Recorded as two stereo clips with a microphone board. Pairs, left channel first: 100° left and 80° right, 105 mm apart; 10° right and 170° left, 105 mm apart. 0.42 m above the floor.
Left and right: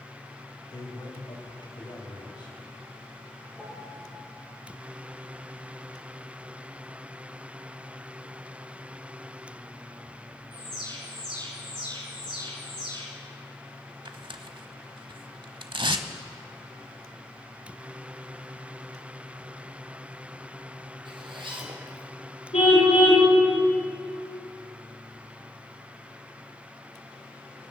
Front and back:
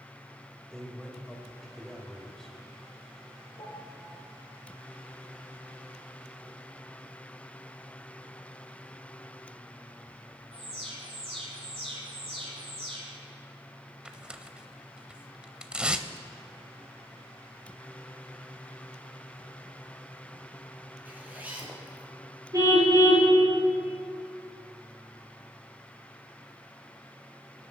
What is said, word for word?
They went up the galleries.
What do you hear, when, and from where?
0.7 s a man speaking: 70° left, 2 m
3.6 s a piano: 10° left, 6 m
10.5 s an alarm: 145° left, 6 m
14.1 s tearing paper: 110° right, 0.8 m
21.1 s a zipper: 115° right, 3 m
22.5 s a car horn: 115° left, 4.5 m